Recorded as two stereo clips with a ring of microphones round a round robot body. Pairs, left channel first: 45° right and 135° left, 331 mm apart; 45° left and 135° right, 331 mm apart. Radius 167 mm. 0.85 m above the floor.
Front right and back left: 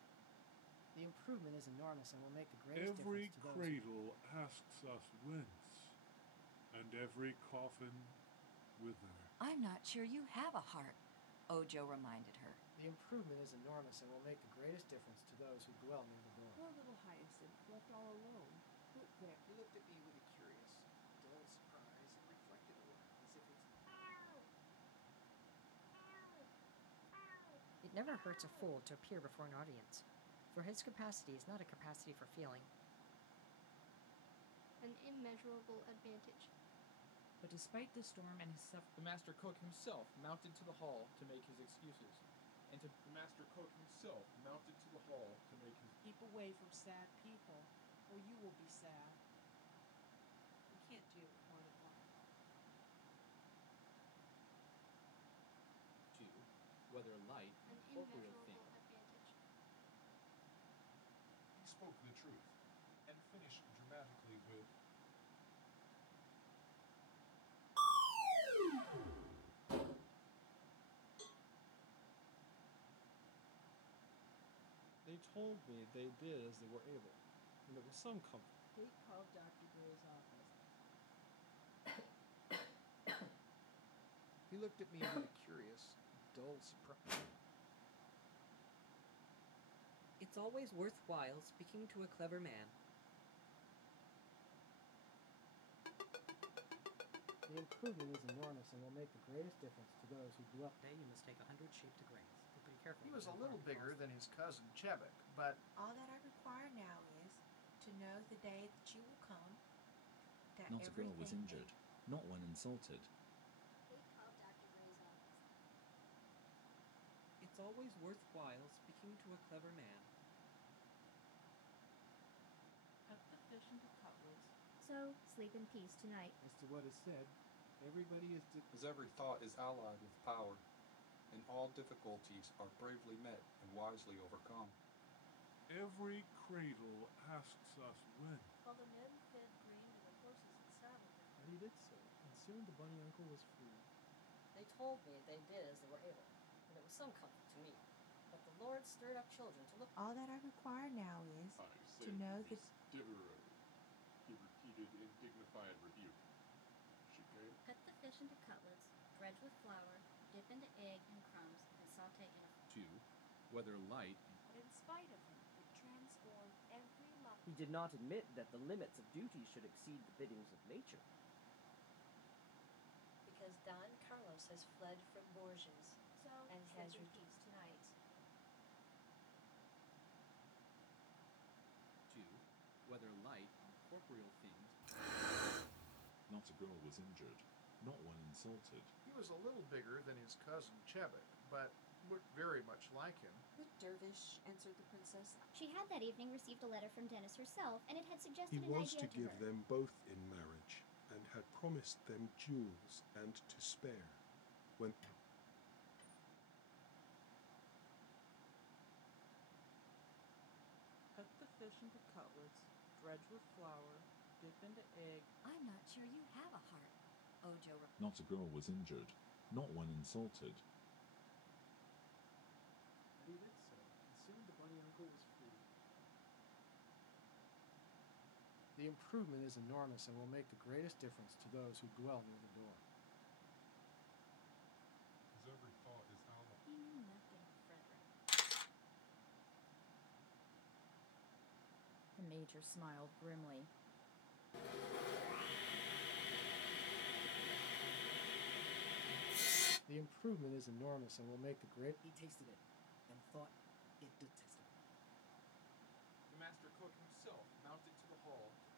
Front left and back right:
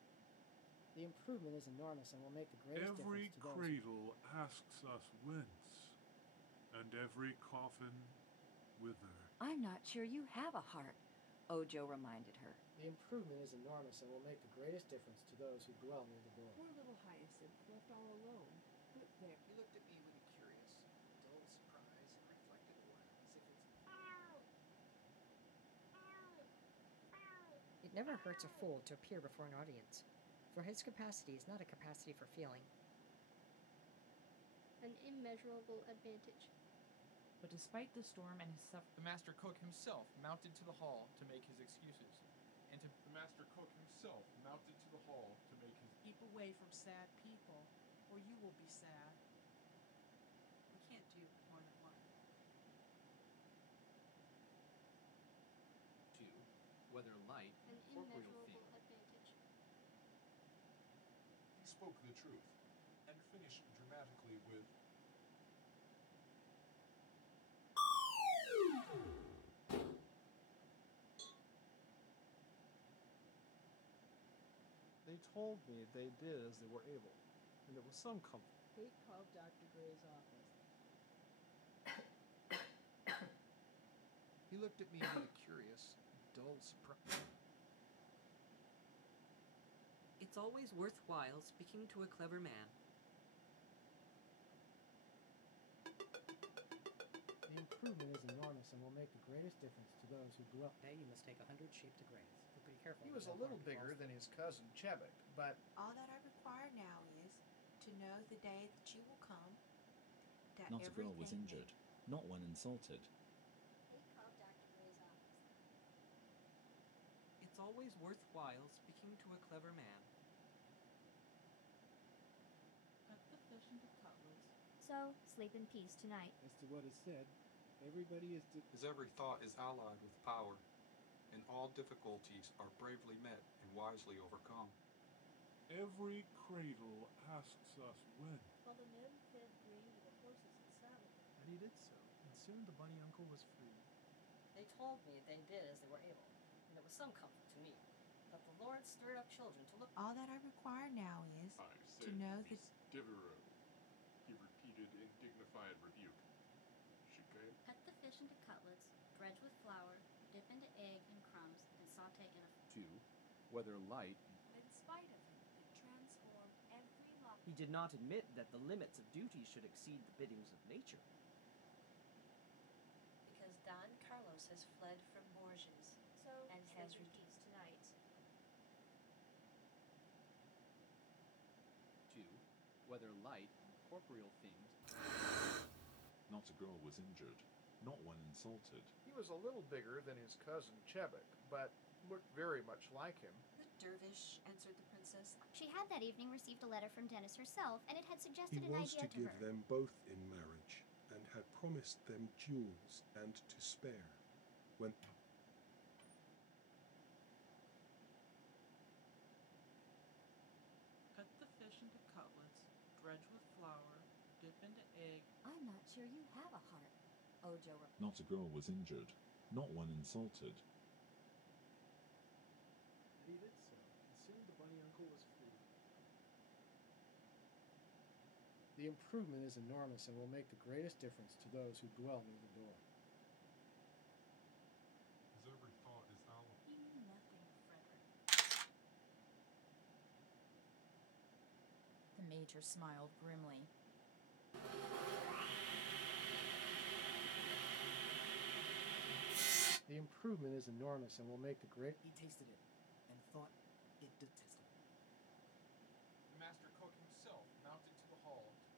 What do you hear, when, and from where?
0.9 s a man speaking: 115° left, 0.6 m
2.8 s a man speaking: 165° right, 0.7 m
9.4 s a woman speaking: 130° left, 0.7 m
12.8 s a man speaking: 65° right, 1.2 m
16.5 s a woman speaking: 175° left, 0.6 m
19.5 s a man speaking: 95° right, 2.0 m
23.7 s a cat meowing: 125° right, 2.0 m
27.8 s a man speaking: 175° left, 0.5 m
34.8 s a woman speaking: 170° left, 0.7 m
37.4 s a woman speaking: 55° right, 0.7 m
39.0 s a man speaking: 120° right, 0.6 m
43.0 s a man speaking: 165° right, 1.2 m
46.0 s a woman speaking: 75° left, 1.0 m
50.7 s a woman speaking: 115° right, 2.5 m
56.1 s a man speaking: 25° left, 1.2 m
57.7 s a woman speaking: 90° left, 1.8 m
61.5 s a man speaking: 125° right, 2.5 m
67.8 s crushing: 85° left, 1.4 m
71.2 s a cowbell: 135° right, 2 m
75.1 s a man speaking: 105° left, 0.5 m
78.8 s a woman speaking: 45° right, 0.7 m
81.8 s a cough: 30° left, 1.3 m
84.5 s a man speaking: 135° right, 0.5 m
87.0 s a whoosh: 130° right, 1.0 m
90.2 s a man speaking: 170° right, 0.9 m
95.8 s a ringtone: 90° right, 1.2 m
97.5 s a man speaking: 50° left, 0.7 m
100.8 s a man speaking: 170° left, 0.7 m
103.0 s a man speaking: 15° right, 1.1 m
105.8 s a woman speaking: 80° left, 1.6 m
110.7 s a man speaking: 175° left, 0.5 m
113.9 s a woman speaking: 95° right, 1.7 m
117.4 s a man speaking: 70° left, 0.9 m
123.1 s a woman speaking: 65° right, 1.4 m
124.8 s a woman speaking: 70° left, 0.6 m
126.4 s a man speaking: 160° left, 0.5 m
128.7 s a man speaking: 30° left, 1.6 m
135.7 s a man speaking: 70° right, 0.8 m
138.7 s a woman speaking: 65° right, 1.2 m
141.4 s a man speaking: 110° right, 0.6 m
144.6 s a man speaking: 30° left, 1.8 m
150.0 s a woman speaking: 35° left, 0.8 m
151.6 s a man speaking: 60° left, 1.3 m
157.7 s a woman speaking: 80° left, 1.3 m
162.7 s a man speaking: 150° left, 0.6 m
164.5 s a woman speaking: 115° right, 1.8 m
167.5 s a man speaking: 140° right, 0.5 m
173.3 s a woman speaking: 125° right, 2.5 m
176.2 s a woman speaking: 140° right, 1.6 m
182.1 s a man speaking: 140° left, 0.7 m
184.8 s breathing: straight behind, 0.7 m
186.3 s a man speaking: 130° left, 0.9 m
189.1 s a man speaking: 140° left, 1.0 m
193.6 s a woman speaking: 150° right, 1.4 m
195.5 s a woman speaking: 65° left, 0.7 m
198.5 s a man speaking: 90° right, 0.6 m
205.0 s a squeak: 95° right, 2.5 m
211.1 s a woman speaking: 145° right, 0.9 m
215.4 s a woman speaking: 60° right, 0.9 m
218.0 s a man speaking: 90° right, 0.5 m
223.2 s a man speaking: 110° right, 1.9 m
228.8 s a man speaking: 15° right, 0.7 m
235.3 s a man speaking: 95° right, 2.5 m
236.7 s a woman speaking: 130° right, 1.3 m
238.3 s a camera shutter: 120° right, 0.8 m
242.2 s a woman speaking: 140° right, 0.7 m
244.5 s sawing: 100° right, 0.6 m
249.9 s a man speaking: 55° right, 0.6 m
252.0 s a man speaking: 45° left, 1.4 m
256.3 s a man speaking: 135° right, 2.5 m